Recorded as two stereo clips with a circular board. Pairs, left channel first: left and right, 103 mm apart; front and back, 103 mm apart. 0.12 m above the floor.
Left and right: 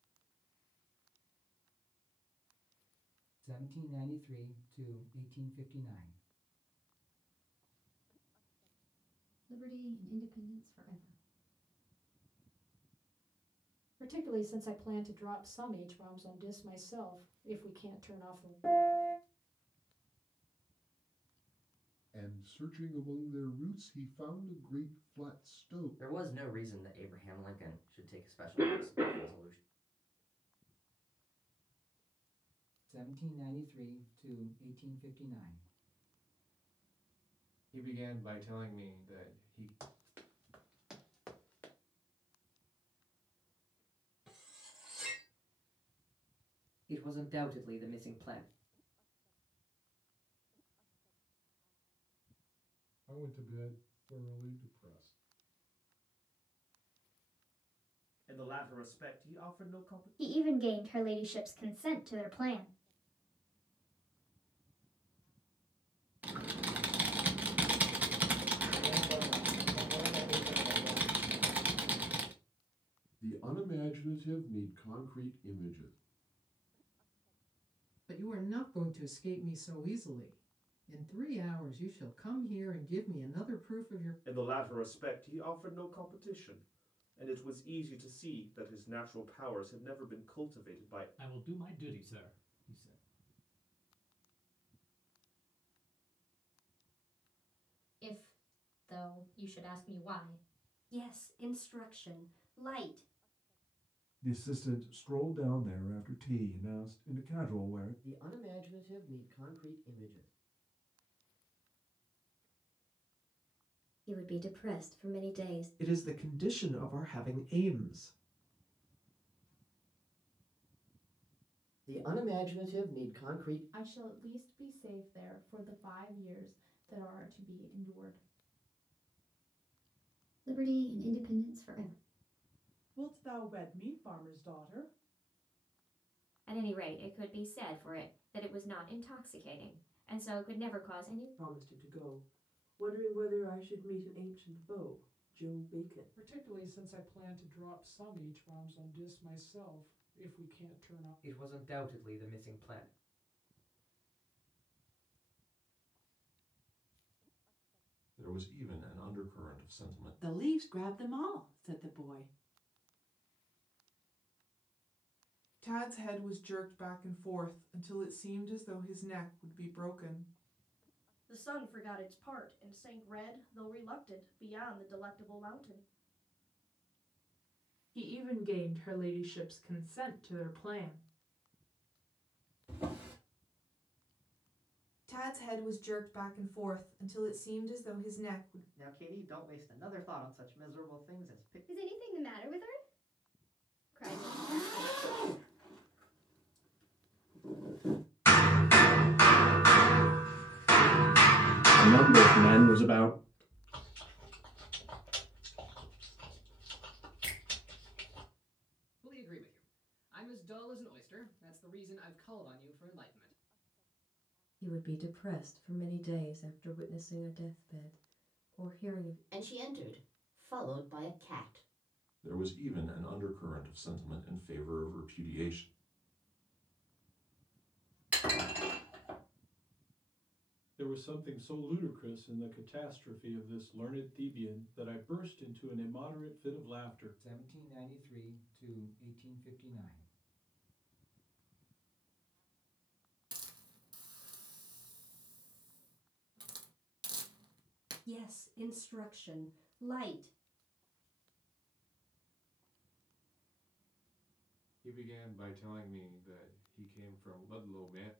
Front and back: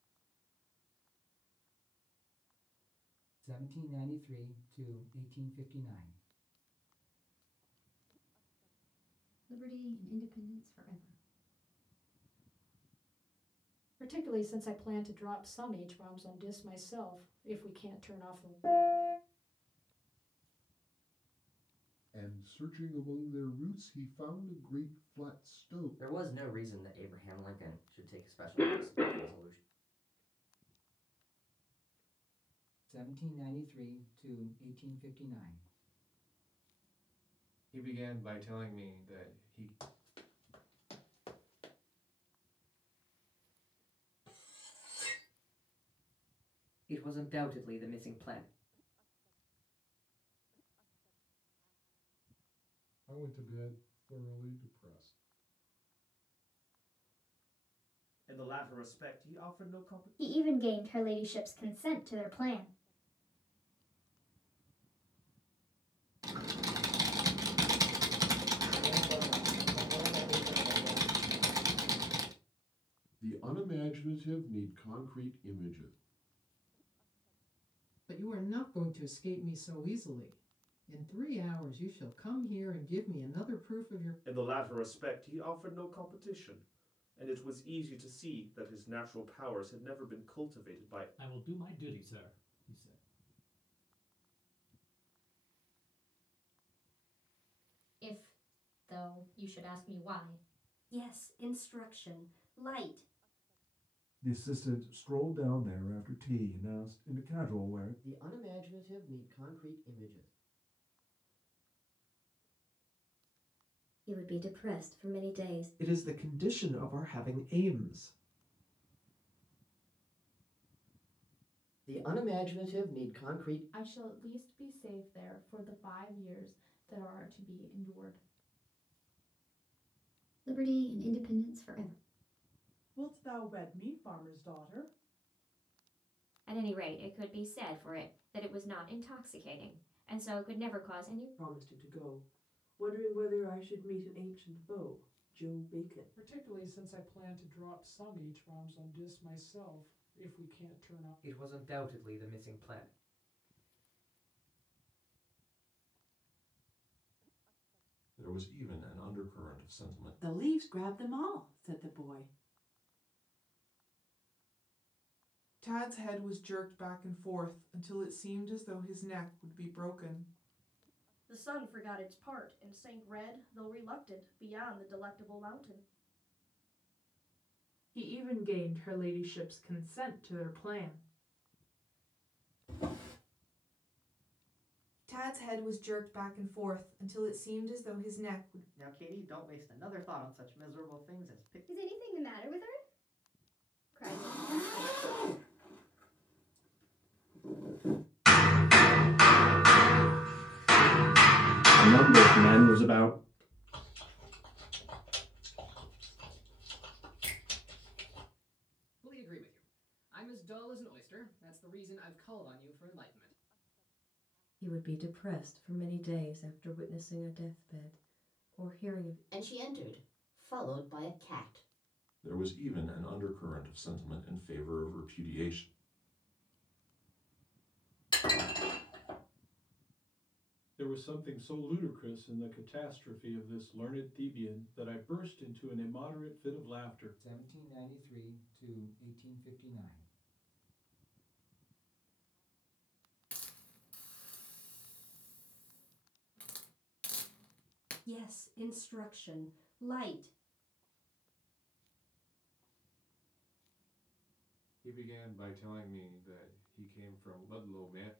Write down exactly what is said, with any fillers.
seventeen ninety-three to eighteen fifty-nine. Liberty and independence forever. Particularly since I plan to drop some H-bombs on disk myself if we can't turn off the... And searching among their roots, he found a great flat stone. There was no reason that Abraham Lincoln should take a special resolution. seventeen ninety-three to eighteen fifty-nine. He began by telling me that he... It was undoubtedly the missing plan. I went to bed thoroughly depressed. In the latter respect, he offered no compensation. He even gained her ladyship's consent to their plan. The unimaginative need concrete images. But you are not going to escape me so easily. In three hours you shall come here and give me another proof of your... In the latter respect, he offered no competition, and it was easy to see that his natural powers had never been cultivated by... I will do my duty, sir, he said. If, though, you should ask me why. Yes, instruction. Light. The assistant strolled down there after tea and asked in a casual way, The unimaginative need concrete images. You would be depressed for many days. It is the condition of our having aims. The unimaginative need concrete... I shall at least be safe there for the five years that are to be endured. Liberty and independence forever. Wilt thou wed me, farmer's daughter? At any rate, it could be said for it that it was not intoxicating, and so it could never cause any... Promised it to go, wondering whether I should meet an ancient foe, Joe Bacon. Particularly since I plan to drop some H-bombs on disk myself if we can't turn up... It was undoubtedly the missing planet. There was even an undercurrent of sentiment. The leaves grabbed them all, said the boy. Tad's head was jerked back and forth until it seemed as though his neck would be broken. The sun forgot its part and sank red, though reluctant, beyond the Delectable Mountain. He even gained her ladyship's consent to their plan. Tad's head was jerked back and forth until it seemed as though his neck would... Now, Katie, don't waste another thought on such miserable things as... Pick- Is anything the matter with her? Cried A number of men was about. Fully agree with you. I'm as dull as an oyster. That's the reason I've called on you for enlightenment. He would be depressed for many days after witnessing a deathbed or hearing of... And she entered, followed by a cat. There was even an undercurrent of sentiment in favor of repudiation. There was something so ludicrous in the catastrophe of this learned Thebian that I burst into an immoderate fit of laughter. seventeen ninety-three to eighteen fifty-nine. Yes, instruction. Light. He began by telling me that he came from Ludlow, Mass.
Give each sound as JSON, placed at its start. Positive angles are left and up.
{"t": 3.4, "sound": "a man speaking", "azimuth_deg": -140, "distance_m": 1.9}
{"t": 9.5, "sound": "a woman speaking", "azimuth_deg": -75, "distance_m": 1.5}
{"t": 14.0, "sound": "a woman speaking", "azimuth_deg": -85, "distance_m": 1.3}
{"t": 18.6, "sound": "a piano", "azimuth_deg": -5, "distance_m": 0.9}
{"t": 22.1, "sound": "a man speaking", "azimuth_deg": 0, "distance_m": 2.0}
{"t": 26.0, "sound": "a man speaking", "azimuth_deg": 20, "distance_m": 1.7}
{"t": 28.6, "sound": "a cough", "azimuth_deg": -45, "distance_m": 1.3}
{"t": 32.9, "sound": "a man speaking", "azimuth_deg": -75, "distance_m": 1.6}
{"t": 37.7, "sound": "a man speaking", "azimuth_deg": -105, "distance_m": 1.4}
{"t": 39.8, "sound": "running footsteps", "azimuth_deg": -30, "distance_m": 1.7}
{"t": 44.3, "sound": "cutlery clinking", "azimuth_deg": -5, "distance_m": 1.6}
{"t": 46.9, "sound": "a man speaking", "azimuth_deg": -65, "distance_m": 1.6}
{"t": 53.1, "sound": "a man speaking", "azimuth_deg": -35, "distance_m": 2.5}
{"t": 58.3, "sound": "a man speaking", "azimuth_deg": 30, "distance_m": 1.4}
{"t": 60.2, "sound": "a woman speaking", "azimuth_deg": -15, "distance_m": 1.3}
{"t": 66.2, "sound": "typing on a keyboard", "azimuth_deg": -155, "distance_m": 0.5}
{"t": 73.2, "sound": "a man speaking", "azimuth_deg": 75, "distance_m": 1.2}
{"t": 78.1, "sound": "a woman speaking", "azimuth_deg": -5, "distance_m": 2.0}
{"t": 84.2, "sound": "a man speaking", "azimuth_deg": 90, "distance_m": 1.4}
{"t": 91.2, "sound": "a man speaking", "azimuth_deg": 20, "distance_m": 2.0}
{"t": 98.0, "sound": "a woman speaking", "azimuth_deg": 150, "distance_m": 1.6}
{"t": 100.9, "sound": "a woman speaking", "azimuth_deg": 25, "distance_m": 1.1}
{"t": 104.2, "sound": "a man speaking", "azimuth_deg": 175, "distance_m": 1.8}
{"t": 108.0, "sound": "a man speaking", "azimuth_deg": -140, "distance_m": 1.4}
{"t": 114.1, "sound": "a woman speaking", "azimuth_deg": 165, "distance_m": 1.1}
{"t": 115.8, "sound": "a man speaking", "azimuth_deg": 180, "distance_m": 1.4}
{"t": 121.9, "sound": "a man speaking", "azimuth_deg": -75, "distance_m": 1.3}
{"t": 123.7, "sound": "a woman speaking", "azimuth_deg": -60, "distance_m": 1.5}
{"t": 130.5, "sound": "a woman speaking", "azimuth_deg": -100, "distance_m": 1.4}
{"t": 133.0, "sound": "a woman speaking", "azimuth_deg": -25, "distance_m": 1.7}
{"t": 136.5, "sound": "a woman speaking", "azimuth_deg": 125, "distance_m": 1.1}
{"t": 141.4, "sound": "a woman speaking", "azimuth_deg": -50, "distance_m": 1.4}
{"t": 146.2, "sound": "a woman speaking", "azimuth_deg": -40, "distance_m": 2.0}
{"t": 151.2, "sound": "a man speaking", "azimuth_deg": 140, "distance_m": 1.4}
{"t": 158.2, "sound": "a man speaking", "azimuth_deg": -35, "distance_m": 1.8}
{"t": 160.2, "sound": "a woman speaking", "azimuth_deg": 20, "distance_m": 1.3}
{"t": 165.6, "sound": "a woman speaking", "azimuth_deg": 50, "distance_m": 1.1}
{"t": 171.3, "sound": "a woman speaking", "azimuth_deg": 140, "distance_m": 1.0}
{"t": 177.9, "sound": "a woman speaking", "azimuth_deg": 20, "distance_m": 1.1}
{"t": 182.7, "sound": "a drawer", "azimuth_deg": -25, "distance_m": 1.4}
{"t": 185.1, "sound": "a woman speaking", "azimuth_deg": 135, "distance_m": 1.3}
{"t": 188.8, "sound": "a man speaking", "azimuth_deg": -125, "distance_m": 1.3}
{"t": 191.7, "sound": "a woman speaking", "azimuth_deg": 20, "distance_m": 1.2}
{"t": 194.0, "sound": "a zipper", "azimuth_deg": 15, "distance_m": 1.6}
{"t": 198.2, "sound": "hammering", "azimuth_deg": 80, "distance_m": 1.1}
{"t": 201.8, "sound": "a man speaking", "azimuth_deg": 45, "distance_m": 1.8}
{"t": 203.5, "sound": "chewing", "azimuth_deg": 15, "distance_m": 1.4}
{"t": 207.2, "sound": "a finger snap", "azimuth_deg": -20, "distance_m": 2.0}
{"t": 209.0, "sound": "a man speaking", "azimuth_deg": 25, "distance_m": 1.9}
{"t": 214.6, "sound": "a woman speaking", "azimuth_deg": 55, "distance_m": 1.2}
{"t": 219.3, "sound": "a woman speaking", "azimuth_deg": -35, "distance_m": 1.8}
{"t": 222.2, "sound": "a man speaking", "azimuth_deg": -50, "distance_m": 1.4}
{"t": 228.1, "sound": "dishes clattering", "azimuth_deg": -20, "distance_m": 1.6}
{"t": 230.8, "sound": "a man speaking", "azimuth_deg": -45, "distance_m": 1.7}
{"t": 237.2, "sound": "a man speaking", "azimuth_deg": 20, "distance_m": 1.5}
{"t": 243.3, "sound": "a hiss", "azimuth_deg": -70, "distance_m": 0.6}
{"t": 248.1, "sound": "a woman speaking", "azimuth_deg": -50, "distance_m": 2.0}
{"t": 254.8, "sound": "a man speaking", "azimuth_deg": 15, "distance_m": 1.6}